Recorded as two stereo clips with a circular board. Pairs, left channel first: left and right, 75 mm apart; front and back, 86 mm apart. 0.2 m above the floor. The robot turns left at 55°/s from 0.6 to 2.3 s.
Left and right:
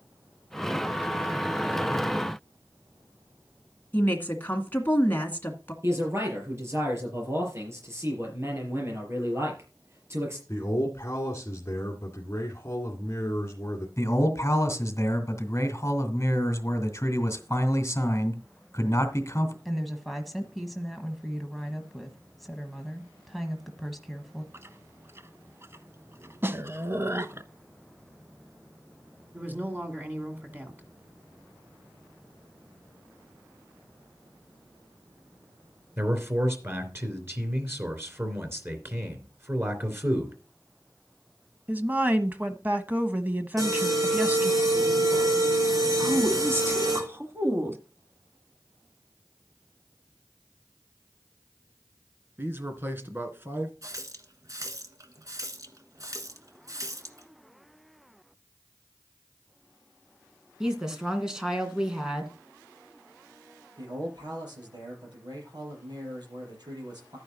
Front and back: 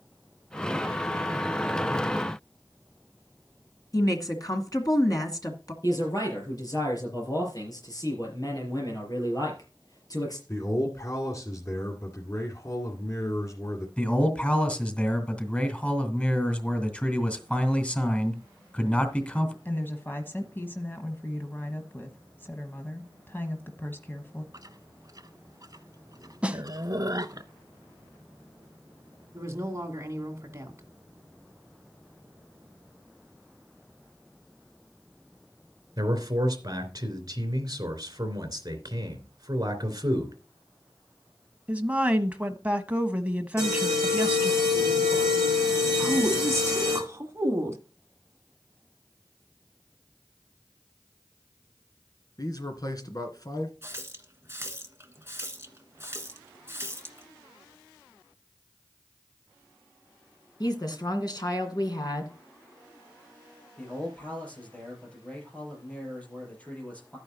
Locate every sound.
3.9 s a woman speaking: 30° left, 2 m
5.8 s a man speaking: 40° right, 5 m
10.5 s a man speaking: 45° left, 2 m
14.0 s a man speaking: 70° left, 2 m
19.6 s a woman speaking: 5° left, 1.1 m
24.5 s chewing: 140° right, 0.7 m
26.4 s a snare drum: 115° right, 0.6 m
29.3 s a man speaking: 140° right, 2 m
36.0 s a man speaking: 145° right, 3 m
41.7 s a woman speaking: 125° right, 1.1 m
43.6 s an alarm: 60° right, 7 m
46.0 s a woman speaking: 135° right, 1.9 m
52.4 s a man speaking: 30° right, 2 m
53.8 s a running tap: 125° right, 1.4 m
60.6 s a woman speaking: 10° right, 2.5 m
63.8 s a man speaking: 75° right, 6.5 m